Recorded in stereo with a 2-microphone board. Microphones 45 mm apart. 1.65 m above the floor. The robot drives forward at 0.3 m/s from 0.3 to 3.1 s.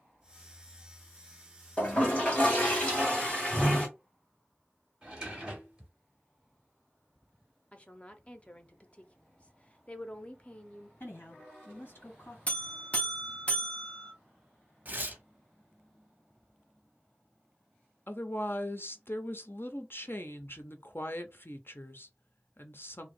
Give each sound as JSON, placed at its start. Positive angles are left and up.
{"t": 1.8, "sound": "a toilet flushing", "side_deg": 20, "distance_m": 1.6}
{"t": 5.0, "sound": "a drawer", "side_deg": -20, "distance_m": 1.6}
{"t": 7.7, "sound": "a woman speaking", "side_deg": 25, "distance_m": 0.5}
{"t": 11.0, "sound": "a woman speaking", "side_deg": 40, "distance_m": 2.0}
{"t": 12.5, "sound": "a buzzer", "side_deg": 25, "distance_m": 0.7}
{"t": 14.8, "sound": "tearing paper", "side_deg": -40, "distance_m": 0.8}
{"t": 18.1, "sound": "a woman speaking", "side_deg": 50, "distance_m": 0.5}